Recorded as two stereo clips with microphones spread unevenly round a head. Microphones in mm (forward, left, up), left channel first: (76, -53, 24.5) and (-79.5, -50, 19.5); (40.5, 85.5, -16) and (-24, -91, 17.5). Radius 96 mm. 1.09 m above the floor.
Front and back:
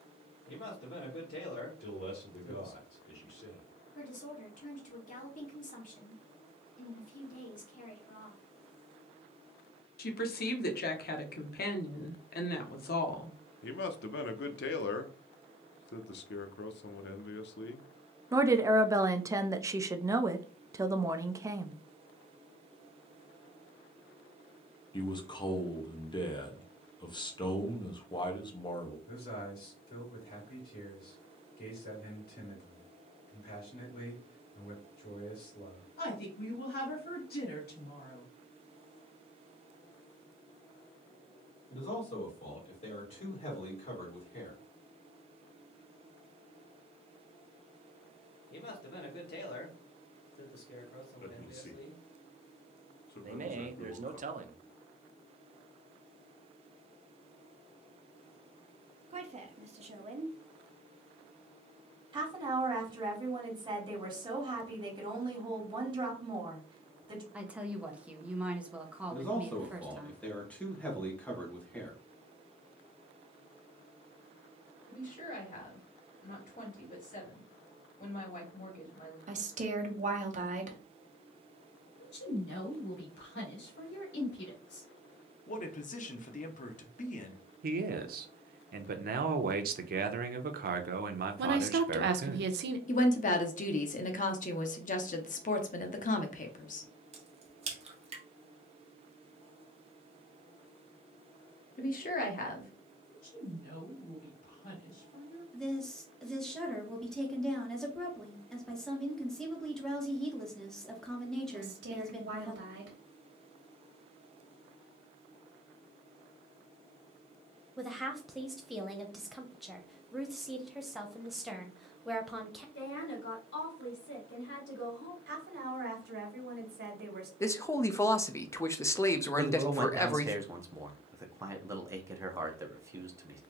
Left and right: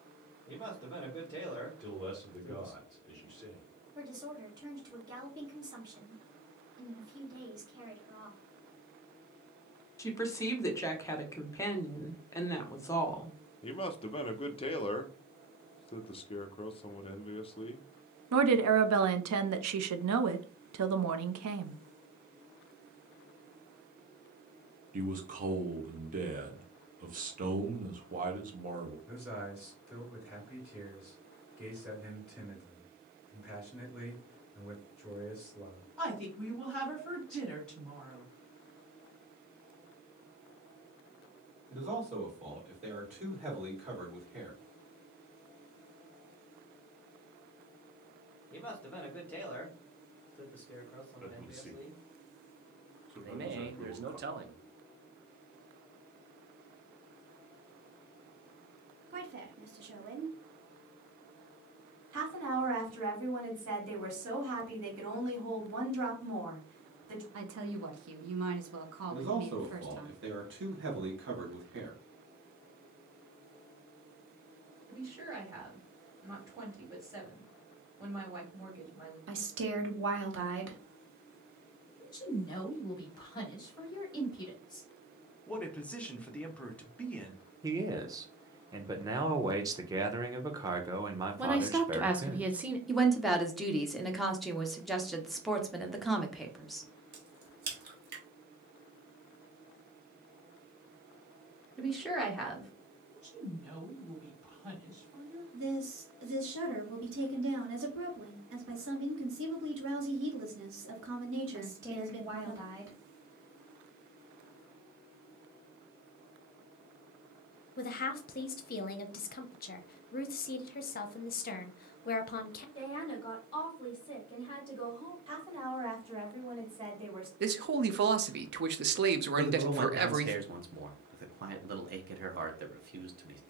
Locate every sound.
0.5 s a man speaking: 5° right, 1.6 m
1.8 s a man speaking: 15° right, 2 m
4.0 s a woman speaking: 40° right, 2.0 m
10.0 s a woman speaking: 5° left, 0.8 m
13.6 s a man speaking: 10° left, 0.5 m
18.3 s a woman speaking: 110° right, 0.6 m
24.9 s a man speaking: 60° right, 1.0 m
29.1 s a man speaking: 25° right, 2.5 m
36.0 s a woman speaking: 15° right, 2.5 m
41.7 s a man speaking: 40° right, 2.0 m
48.5 s a man speaking: 10° right, 1.6 m
51.2 s a man speaking: 20° right, 1.2 m
53.2 s a man speaking: 150° right, 0.7 m
59.1 s a woman speaking: 145° right, 1.0 m
62.1 s a woman speaking: 120° right, 2.0 m
67.3 s a woman speaking: 100° right, 1.0 m
69.1 s a man speaking: 85° right, 1.3 m
74.9 s a woman speaking: 35° right, 2.5 m
79.3 s a woman speaking: 140° right, 1.1 m
82.0 s a woman speaking: straight ahead, 2.0 m
85.5 s a man speaking: straight ahead, 0.7 m
87.6 s a man speaking: 175° left, 0.6 m
91.4 s a woman speaking: 165° left, 0.6 m
92.9 s a woman speaking: 10° right, 0.8 m
97.1 s a crack: 145° right, 1.2 m
101.8 s a woman speaking: 10° right, 1.2 m
103.1 s a woman speaking: 30° right, 2.5 m
105.5 s a woman speaking: 90° right, 1.5 m
111.5 s a woman speaking: 175° left, 1.1 m
117.8 s a woman speaking: 90° left, 0.6 m
122.8 s a woman speaking: 5° left, 1.7 m
125.3 s a woman speaking: 175° right, 1.4 m
127.4 s a man speaking: 75° right, 0.6 m
129.4 s a man speaking: 125° right, 0.8 m